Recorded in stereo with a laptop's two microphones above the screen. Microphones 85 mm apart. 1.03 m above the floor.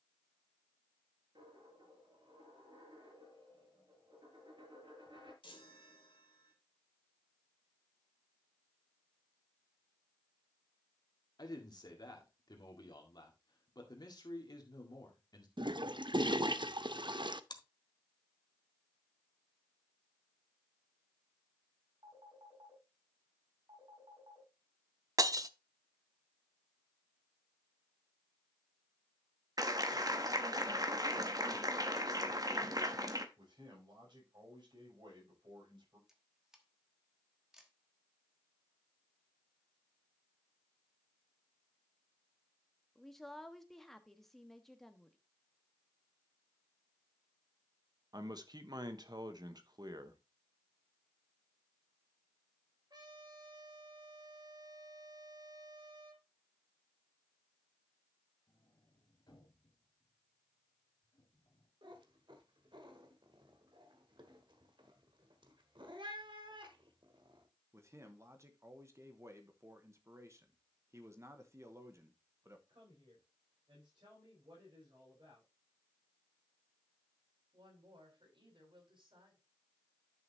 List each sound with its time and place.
1.4 s a dropped coin: 75° right (ahead or behind), 6 m
5.4 s a chime: 80° left, 1.7 m
11.4 s a man speaking: 55° left (ahead or behind), 1.9 m
15.6 s a toilet flushing: 65° right (ahead or behind), 0.6 m
17.5 s chewing: 60° left (ahead or behind), 1.2 m
22.0 s a phone ringing: 80° right, 4 m
25.2 s breaking glass: 45° right (ahead or behind), 0.6 m
29.6 s a clap: 45° right (ahead or behind), 0.9 m
33.4 s a man speaking: 65° right (ahead or behind), 6.5 m
36.1 s a camera shutter: 5° right (ahead or behind), 1.2 m
43.0 s a woman speaking: 5° left (ahead or behind), 1.4 m
48.1 s a man speaking: 55° right (ahead or behind), 1.0 m
52.9 s a trumpet: 55° right (ahead or behind), 3.5 m
58.5 s a sliding door: 60° left (ahead or behind), 3.5 m
61.8 s a cat meowing: 70° right (ahead or behind), 1.4 m
67.7 s a man speaking: 35° right (ahead or behind), 1.0 m
72.7 s a woman speaking: 70° right (ahead or behind), 5 m
77.5 s a woman speaking: 80° right, 5 m